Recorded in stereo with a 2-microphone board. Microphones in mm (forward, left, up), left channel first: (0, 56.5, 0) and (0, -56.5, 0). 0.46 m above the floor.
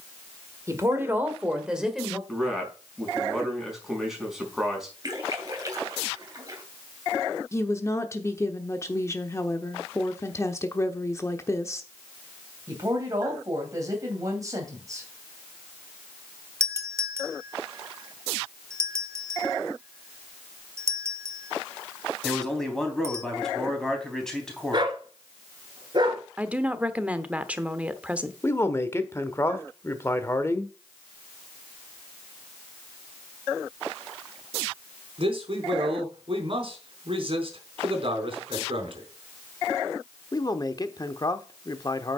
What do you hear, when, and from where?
0.7 s a woman speaking: 25° right (ahead or behind), 1.9 m; by 2.2 s centre (ahead or behind), 2 m
2.3 s a man speaking: 5° right (ahead or behind), 5 m
5.0 s a splash: 30° right (ahead or behind), 2.5 m
7.5 s a woman speaking: 25° left (ahead or behind), 0.9 m
12.7 s a woman speaking: 30° right (ahead or behind), 3 m
16.6 s a doorbell: 25° right (ahead or behind), 1.2 m
22.2 s a man speaking: 5° left (ahead or behind), 3.5 m
24.7 s a dog barking: 40° right (ahead or behind), 2.0 m
26.4 s a woman speaking: 10° right (ahead or behind), 0.9 m
28.4 s a man speaking: 25° left (ahead or behind), 1.2 m
35.2 s a man speaking: 50° right (ahead or behind), 3.5 m
40.3 s a man speaking: 35° left (ahead or behind), 0.8 m